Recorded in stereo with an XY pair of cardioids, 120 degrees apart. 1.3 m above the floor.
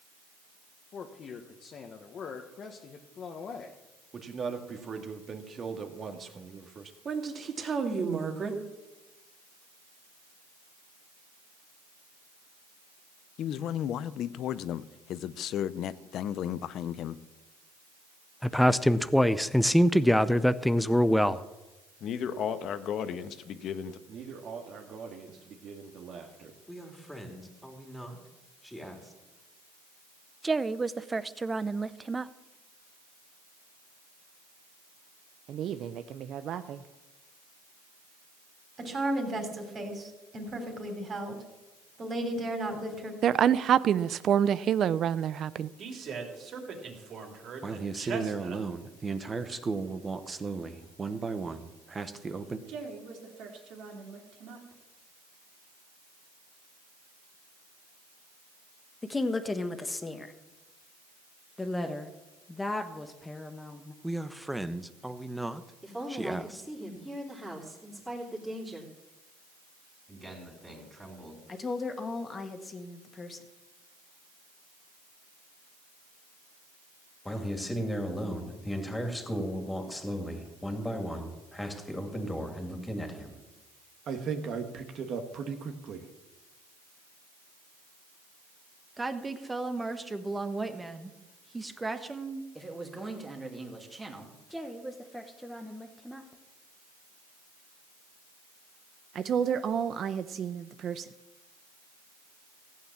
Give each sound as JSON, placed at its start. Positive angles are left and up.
{"t": 0.9, "sound": "a man speaking", "azimuth_deg": 50, "distance_m": 1.3}
{"t": 4.1, "sound": "a man speaking", "azimuth_deg": -35, "distance_m": 2.0}
{"t": 7.0, "sound": "a woman speaking", "azimuth_deg": -40, "distance_m": 2.5}
{"t": 13.4, "sound": "a man speaking", "azimuth_deg": 65, "distance_m": 0.6}
{"t": 18.4, "sound": "a man speaking", "azimuth_deg": 5, "distance_m": 0.5}
{"t": 22.0, "sound": "a man speaking", "azimuth_deg": 60, "distance_m": 1.1}
{"t": 24.1, "sound": "a man speaking", "azimuth_deg": -55, "distance_m": 1.9}
{"t": 26.7, "sound": "a man speaking", "azimuth_deg": 5, "distance_m": 3.0}
{"t": 30.4, "sound": "a woman speaking", "azimuth_deg": -20, "distance_m": 0.6}
{"t": 35.5, "sound": "a woman speaking", "azimuth_deg": -60, "distance_m": 0.7}
{"t": 38.8, "sound": "a woman speaking", "azimuth_deg": -35, "distance_m": 3.5}
{"t": 43.2, "sound": "a woman speaking", "azimuth_deg": -50, "distance_m": 0.5}
{"t": 45.8, "sound": "a man speaking", "azimuth_deg": -50, "distance_m": 3.5}
{"t": 47.6, "sound": "a man speaking", "azimuth_deg": -25, "distance_m": 1.1}
{"t": 52.7, "sound": "a woman speaking", "azimuth_deg": -70, "distance_m": 3.5}
{"t": 59.0, "sound": "a woman speaking", "azimuth_deg": 20, "distance_m": 1.4}
{"t": 61.6, "sound": "a woman speaking", "azimuth_deg": 15, "distance_m": 1.0}
{"t": 64.0, "sound": "a man speaking", "azimuth_deg": -5, "distance_m": 0.8}
{"t": 65.8, "sound": "a woman speaking", "azimuth_deg": -5, "distance_m": 3.5}
{"t": 70.1, "sound": "a man speaking", "azimuth_deg": -20, "distance_m": 4.0}
{"t": 71.5, "sound": "a woman speaking", "azimuth_deg": 30, "distance_m": 1.9}
{"t": 77.2, "sound": "a man speaking", "azimuth_deg": 15, "distance_m": 3.0}
{"t": 84.1, "sound": "a man speaking", "azimuth_deg": -55, "distance_m": 1.7}
{"t": 89.0, "sound": "a woman speaking", "azimuth_deg": -15, "distance_m": 1.4}
{"t": 92.5, "sound": "a man speaking", "azimuth_deg": -15, "distance_m": 2.5}
{"t": 94.5, "sound": "a woman speaking", "azimuth_deg": 0, "distance_m": 1.2}
{"t": 99.2, "sound": "a woman speaking", "azimuth_deg": -45, "distance_m": 0.6}